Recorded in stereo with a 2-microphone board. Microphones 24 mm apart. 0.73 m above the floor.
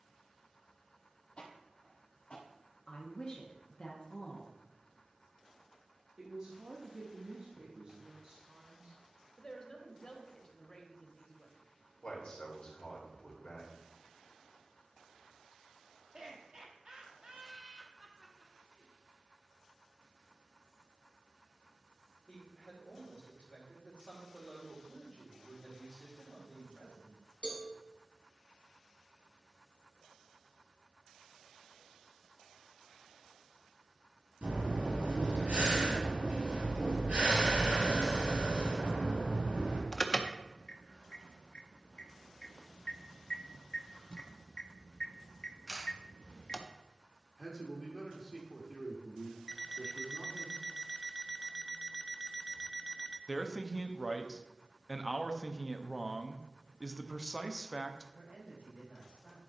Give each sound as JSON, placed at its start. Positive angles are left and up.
{"t": 1.4, "sound": "footsteps", "side_deg": 45, "distance_m": 1.3}
{"t": 2.9, "sound": "a woman speaking", "side_deg": 45, "distance_m": 1.1}
{"t": 6.2, "sound": "a woman speaking", "side_deg": -60, "distance_m": 1.2}
{"t": 9.4, "sound": "a woman speaking", "side_deg": 30, "distance_m": 1.4}
{"t": 12.0, "sound": "a man speaking", "side_deg": 45, "distance_m": 3.0}
{"t": 16.1, "sound": "laughter", "side_deg": -35, "distance_m": 1.2}
{"t": 22.3, "sound": "a man speaking", "side_deg": 45, "distance_m": 3.0}
{"t": 27.4, "sound": "a cowbell", "side_deg": 45, "distance_m": 2.0}
{"t": 34.4, "sound": "breathing", "side_deg": -75, "distance_m": 4.0}
{"t": 39.9, "sound": "an alarm", "side_deg": 35, "distance_m": 0.5}
{"t": 45.7, "sound": "a camera shutter", "side_deg": 5, "distance_m": 1.8}
{"t": 47.4, "sound": "a man speaking", "side_deg": 25, "distance_m": 1.2}
{"t": 49.5, "sound": "an alarm clock", "side_deg": -5, "distance_m": 0.6}
{"t": 53.3, "sound": "a man speaking", "side_deg": -5, "distance_m": 0.7}
{"t": 58.1, "sound": "a man speaking", "side_deg": -80, "distance_m": 4.0}